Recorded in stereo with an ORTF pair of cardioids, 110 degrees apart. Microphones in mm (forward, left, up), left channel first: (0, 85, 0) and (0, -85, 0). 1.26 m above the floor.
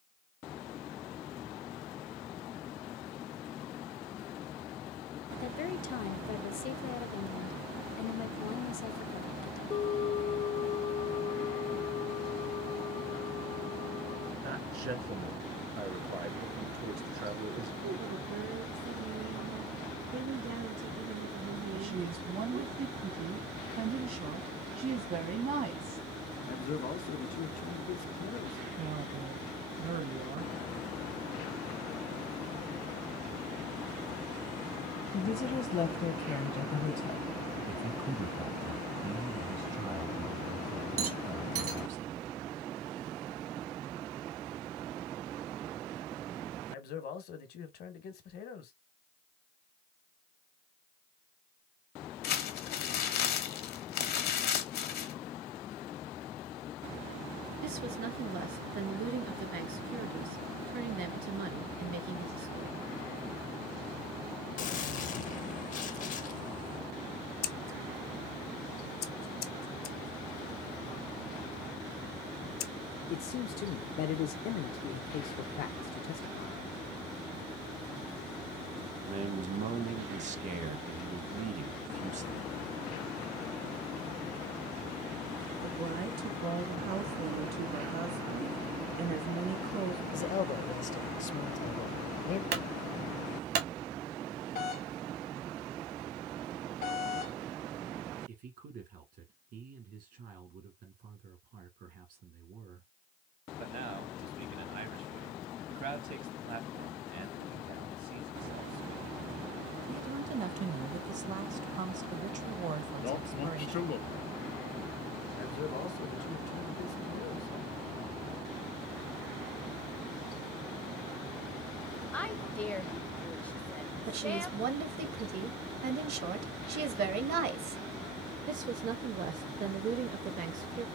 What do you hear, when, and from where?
5.3 s a woman speaking: 65° left, 0.6 m
9.7 s a bell: 30° left, 0.6 m
14.4 s a man speaking: 70° right, 1.5 m
17.8 s a woman speaking: 70° right, 1.6 m
21.7 s a woman speaking: 55° right, 0.9 m
26.4 s a man speaking: 60° left, 1.1 m
28.8 s a man speaking: 55° right, 1.0 m
35.1 s a woman speaking: 35° left, 0.7 m
37.7 s a man speaking: 20° right, 0.5 m
41.0 s a rattle: 70° right, 1.3 m
46.7 s a man speaking: 70° left, 1.3 m
52.2 s crumpling: 65° left, 1.0 m
57.6 s a woman speaking: 70° right, 1.6 m
64.6 s a gunshot: 50° left, 0.7 m
67.4 s scissors: 65° left, 0.7 m
73.1 s a man speaking: 65° left, 0.6 m
79.0 s a man speaking: 45° right, 0.8 m
85.6 s a woman speaking: 65° right, 1.4 m
90.1 s a man speaking: 50° left, 0.6 m
92.5 s a clunk: 65° right, 1.1 m
94.5 s a doorbell: 60° left, 0.9 m
98.3 s a man speaking: 70° right, 1.5 m
103.6 s a man speaking: 55° right, 0.9 m
109.9 s a woman speaking: 45° right, 0.7 m
113.0 s a man speaking: 65° left, 1.0 m
115.3 s a man speaking: 70° left, 1.2 m
122.1 s a woman speaking: 10° left, 0.5 m
124.1 s a woman speaking: 70° right, 1.0 m
128.5 s a woman speaking: 50° right, 0.7 m